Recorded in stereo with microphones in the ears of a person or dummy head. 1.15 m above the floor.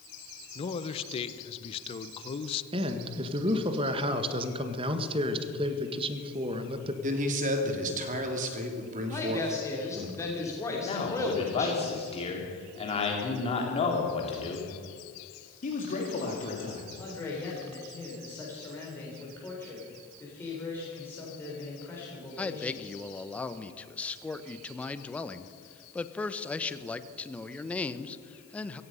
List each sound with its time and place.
0.6 s a man speaking: 30° left (ahead or behind), 0.9 m
2.7 s a man speaking: 30° right (ahead or behind), 1.5 m
7.0 s a man speaking: 45° right (ahead or behind), 2.5 m
9.1 s a woman speaking: 15° left (ahead or behind), 3 m
10.7 s a man speaking: 30° left (ahead or behind), 3 m
15.6 s a man speaking: 40° left (ahead or behind), 2.5 m
17.0 s a man speaking: 15° left (ahead or behind), 4 m
22.4 s a man speaking: 5° left (ahead or behind), 0.8 m